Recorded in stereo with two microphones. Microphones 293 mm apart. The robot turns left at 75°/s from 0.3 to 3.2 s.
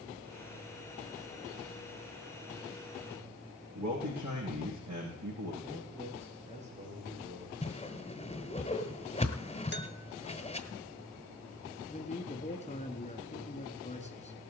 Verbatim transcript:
Wealthy Chinese and people of They eat the whole time we are cooking up spices.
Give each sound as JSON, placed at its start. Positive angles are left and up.
{"t": 3.8, "sound": "a man speaking", "side_deg": -75, "distance_m": 4.5}
{"t": 5.6, "sound": "a man speaking", "side_deg": -25, "distance_m": 7.0}
{"t": 7.6, "sound": "a whoosh", "side_deg": 20, "distance_m": 1.0}
{"t": 9.7, "sound": "a bell", "side_deg": 40, "distance_m": 0.9}
{"t": 11.9, "sound": "a man speaking", "side_deg": 25, "distance_m": 1.4}